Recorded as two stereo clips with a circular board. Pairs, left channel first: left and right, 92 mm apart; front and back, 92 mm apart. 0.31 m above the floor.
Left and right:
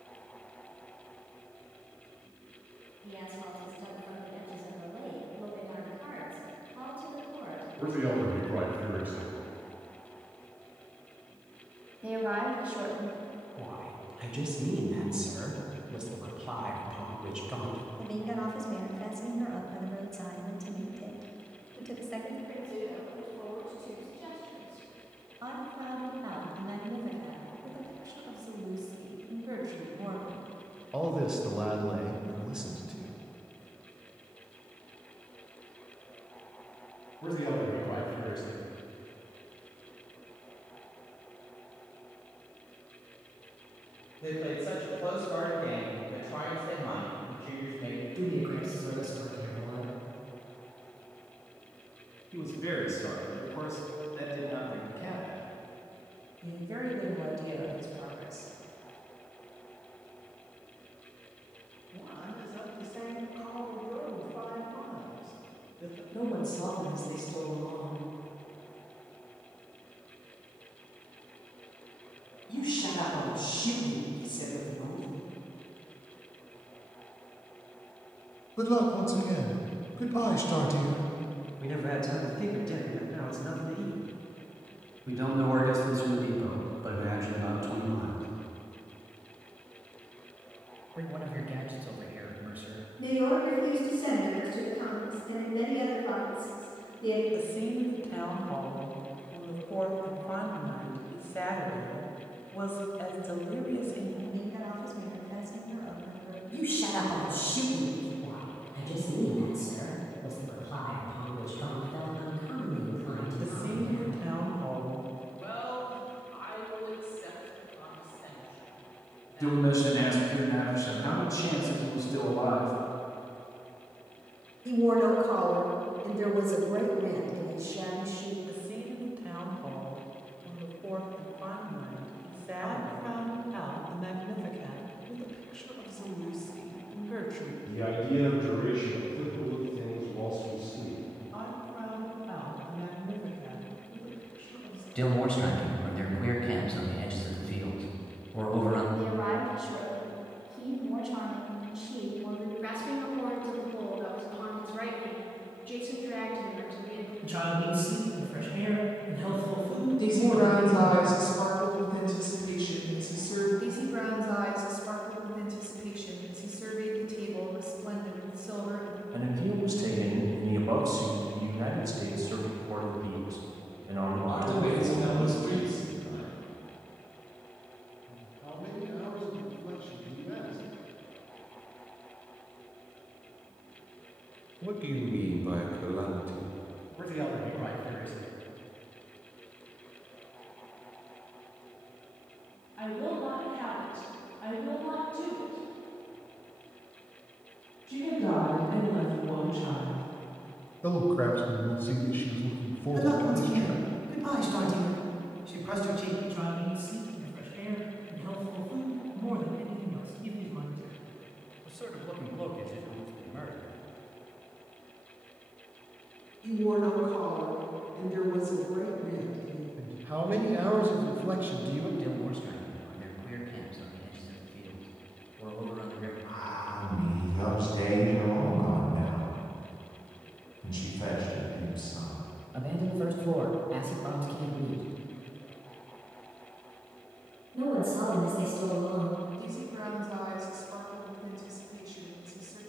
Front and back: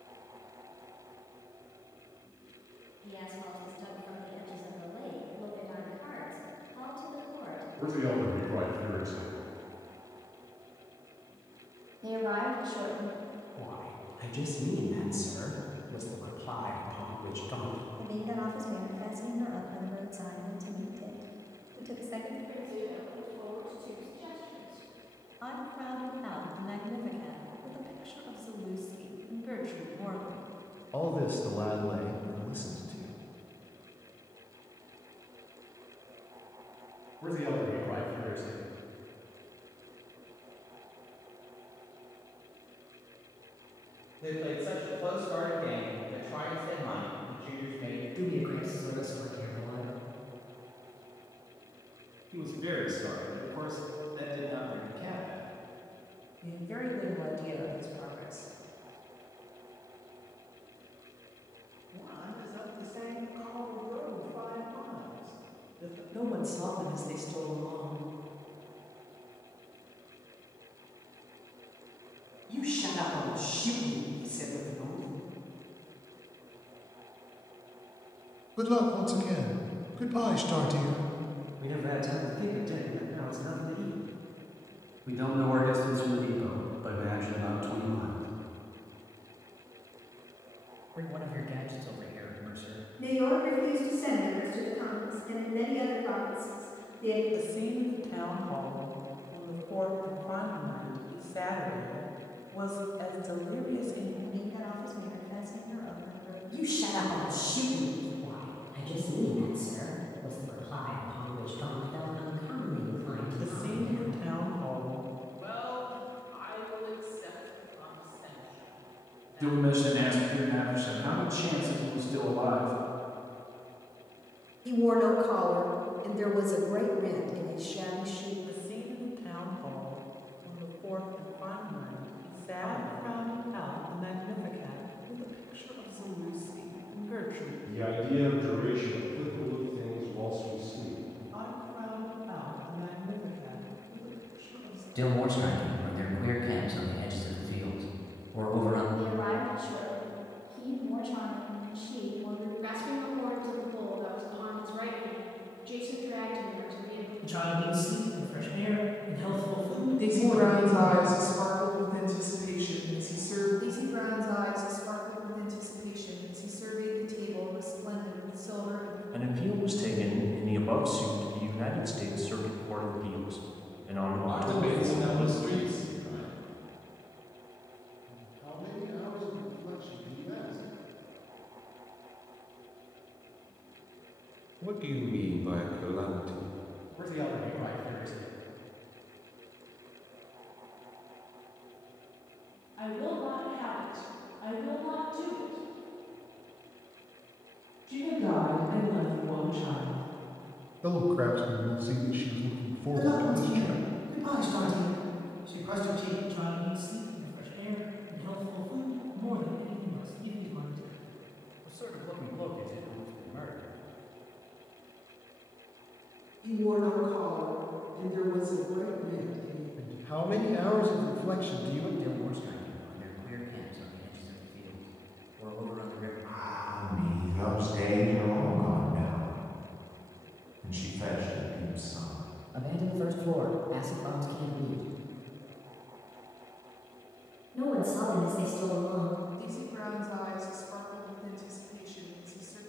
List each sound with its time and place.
3.0 s a woman speaking: 20° right, 3 m
7.8 s a man speaking: 155° right, 2 m
12.0 s a woman speaking: 160° right, 1.5 m
13.6 s a woman speaking: 15° right, 1.3 m
18.0 s a woman speaking: 170° left, 1.2 m
22.5 s a woman speaking: 165° left, 2.0 m
25.4 s a woman speaking: 85° right, 1.3 m
30.9 s a man speaking: 20° right, 0.9 m
37.2 s a man speaking: 60° left, 2 m
44.2 s a woman speaking: 45° left, 1.4 m
48.1 s a man speaking: 45° right, 3 m
52.3 s a man speaking: 145° left, 1.9 m
56.4 s a woman speaking: 55° right, 1.8 m
61.9 s a woman speaking: 170° right, 1.2 m
66.1 s a woman speaking: 95° left, 1.9 m
72.5 s a woman speaking: 75° left, 2 m
78.6 s a man speaking: 95° left, 1.0 m
81.6 s a man speaking: 170° left, 1.4 m
85.1 s a man speaking: 130° right, 1.4 m
91.0 s a man speaking: 150° right, 1.0 m
93.0 s a woman speaking: 60° left, 2 m
97.3 s a woman speaking: 30° left, 1.2 m
104.2 s a woman speaking: 40° right, 1.8 m
106.5 s a woman speaking: 30° left, 1.6 m
108.2 s a woman speaking: 70° left, 1.4 m
113.4 s a woman speaking: 110° right, 1.1 m
115.4 s a woman speaking: 45° left, 1.6 m
119.4 s a man speaking: 130° left, 1.8 m
124.7 s a woman speaking: 90° right, 1.2 m
128.4 s a woman speaking: 35° right, 1.0 m
132.6 s a woman speaking: 20° left, 1.0 m
137.7 s a man speaking: 120° left, 1.9 m
141.3 s a woman speaking: 155° left, 1.6 m
144.9 s a man speaking: 15° left, 1.4 m
148.9 s a woman speaking: 5° right, 1.9 m
152.6 s a woman speaking: 160° left, 3 m
157.2 s a man speaking: 20° right, 2 m
160.0 s a woman speaking: 65° left, 1.9 m
163.6 s a woman speaking: 165° right, 1.4 m
169.1 s a man speaking: 95° right, 1.2 m
174.3 s a man speaking: 70° left, 2 m
178.1 s a man speaking: 15° left, 2 m
184.6 s a man speaking: 130° right, 0.9 m
187.0 s a man speaking: 20° left, 1.5 m
192.8 s a woman speaking: 20° left, 1.6 m
197.9 s a woman speaking: 40° left, 2.5 m
200.8 s a man speaking: 135° left, 1.0 m
202.9 s a man speaking: 175° right, 2.5 m
206.2 s a man speaking: 160° right, 2 m
211.7 s a man speaking: 5° left, 1.1 m
216.4 s a woman speaking: 175° right, 2 m
219.8 s a man speaking: 45° right, 0.9 m
222.0 s a man speaking: 155° left, 1.1 m
226.2 s a man speaking: 115° left, 2.5 m
232.5 s a man speaking: 150° right, 1.1 m
237.5 s a woman speaking: 55° right, 2.5 m
239.4 s a woman speaking: 50° right, 1.8 m